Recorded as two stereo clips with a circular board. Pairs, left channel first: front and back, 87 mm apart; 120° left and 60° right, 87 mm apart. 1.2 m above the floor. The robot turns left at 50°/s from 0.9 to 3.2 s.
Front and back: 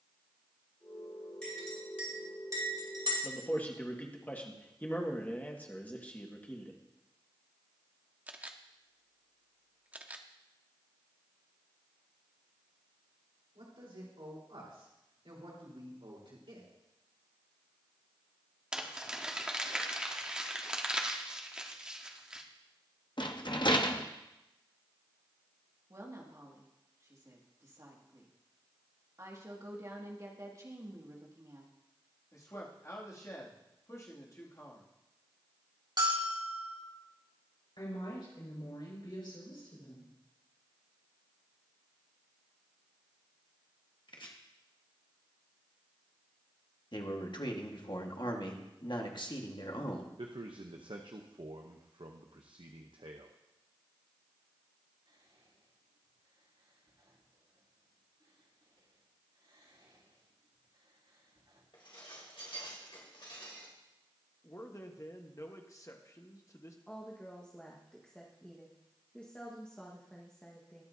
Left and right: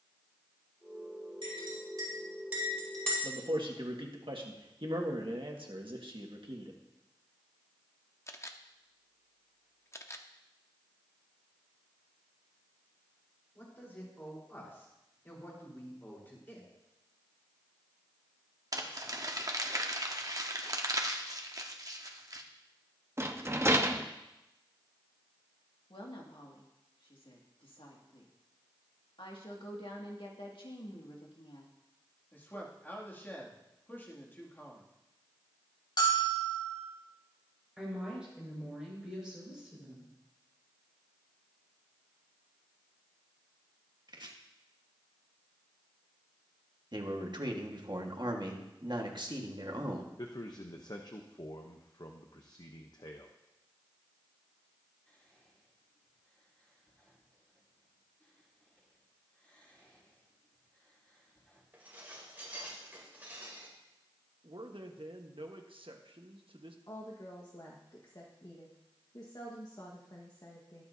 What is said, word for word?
But before she could repeat the question, he murmured an answer as if she had repeated it. "Well now, Polly," she said, decidedly, "I shall go down and get that chain we were looking at." They swept out of the shed, pushing the two cars. I might, in the morning, be of service to them. They were retreating before an army not exceeding their own. Differs in essential form from the preceding tale. Were there then no exceptions to this? All the girls left except Edith, who seldom saw the funny side of things.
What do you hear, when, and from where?
1.4 s a clink: 80° right, 5.5 m; by 3.1 s 170° right, 5.5 m
3.2 s a man speaking: 70° right, 1.7 m
8.3 s a camera shutter: 120° left, 0.7 m
13.6 s a man speaking: 175° right, 4 m
18.7 s crumpling: 100° right, 1.1 m
23.2 s a rattle: 5° right, 0.8 m
25.9 s a woman speaking: 130° left, 2 m
32.3 s a man speaking: 50° left, 2.5 m
36.0 s a bell: 150° left, 2.5 m
37.8 s a woman speaking: 20° left, 5.5 m
44.1 s chopping: 25° right, 1.3 m
46.9 s a man speaking: 25° right, 1.6 m
50.2 s a man speaking: 160° left, 0.8 m
55.1 s whispering: 170° right, 3 m
61.7 s dishes clattering: 10° left, 3 m
64.4 s a man speaking: 55° right, 1.3 m
66.9 s a woman speaking: 75° left, 1.5 m